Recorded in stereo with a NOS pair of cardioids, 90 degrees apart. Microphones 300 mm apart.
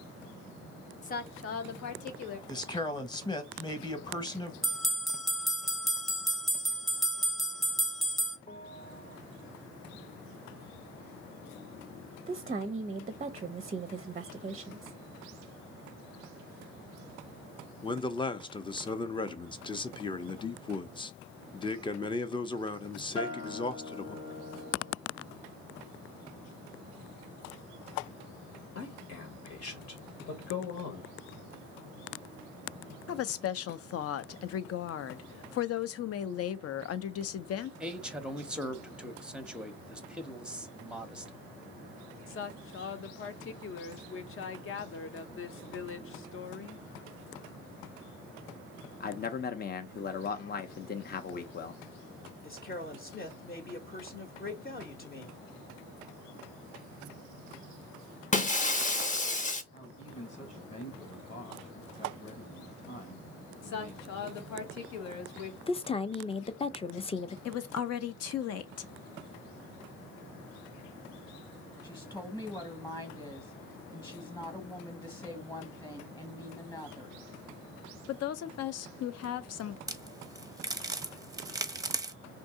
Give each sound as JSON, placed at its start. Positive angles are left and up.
{"t": 1.0, "sound": "a woman speaking", "azimuth_deg": 25, "distance_m": 0.7}
{"t": 2.5, "sound": "a man speaking", "azimuth_deg": 15, "distance_m": 1.0}
{"t": 4.6, "sound": "a bell", "azimuth_deg": 0, "distance_m": 0.7}
{"t": 8.5, "sound": "a bell", "azimuth_deg": 25, "distance_m": 0.8}
{"t": 12.3, "sound": "a woman speaking", "azimuth_deg": -25, "distance_m": 0.5}
{"t": 17.8, "sound": "a man speaking", "azimuth_deg": 15, "distance_m": 0.5}
{"t": 23.1, "sound": "a guitar", "azimuth_deg": 55, "distance_m": 1.0}
{"t": 28.8, "sound": "a man speaking", "azimuth_deg": 70, "distance_m": 1.1}
{"t": 33.1, "sound": "a woman speaking", "azimuth_deg": 55, "distance_m": 0.5}
{"t": 37.8, "sound": "a man speaking", "azimuth_deg": -5, "distance_m": 0.7}
{"t": 42.3, "sound": "a woman speaking", "azimuth_deg": 45, "distance_m": 0.7}
{"t": 49.0, "sound": "a man speaking", "azimuth_deg": 35, "distance_m": 0.5}
{"t": 52.4, "sound": "a man speaking", "azimuth_deg": 30, "distance_m": 0.8}
{"t": 58.3, "sound": "breaking glass", "azimuth_deg": 25, "distance_m": 0.8}
{"t": 59.7, "sound": "a man speaking", "azimuth_deg": 20, "distance_m": 1.0}
{"t": 63.6, "sound": "a woman speaking", "azimuth_deg": 65, "distance_m": 1.1}
{"t": 65.7, "sound": "a woman speaking", "azimuth_deg": 20, "distance_m": 0.5}
{"t": 67.5, "sound": "a woman speaking", "azimuth_deg": 60, "distance_m": 0.6}
{"t": 71.8, "sound": "a woman speaking", "azimuth_deg": 10, "distance_m": 1.1}
{"t": 78.1, "sound": "a woman speaking", "azimuth_deg": 60, "distance_m": 0.5}
{"t": 79.9, "sound": "a crack", "azimuth_deg": -10, "distance_m": 0.6}